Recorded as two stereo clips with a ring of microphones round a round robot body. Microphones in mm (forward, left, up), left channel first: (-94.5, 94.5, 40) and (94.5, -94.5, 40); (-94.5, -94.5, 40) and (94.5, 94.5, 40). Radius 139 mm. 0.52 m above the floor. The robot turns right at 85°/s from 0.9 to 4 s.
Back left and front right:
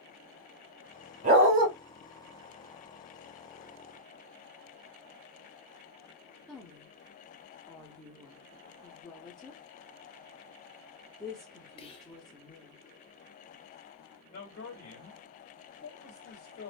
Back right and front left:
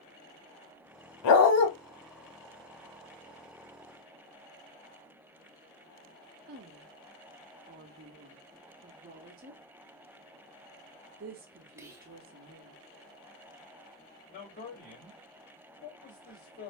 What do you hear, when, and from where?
1.2 s a dog barking: 110° right, 0.8 m; by 1.7 s 75° right, 0.8 m
6.5 s a woman speaking: 50° left, 0.9 m
11.8 s whispering: 110° left, 0.7 m
14.3 s a man speaking: 170° left, 2.5 m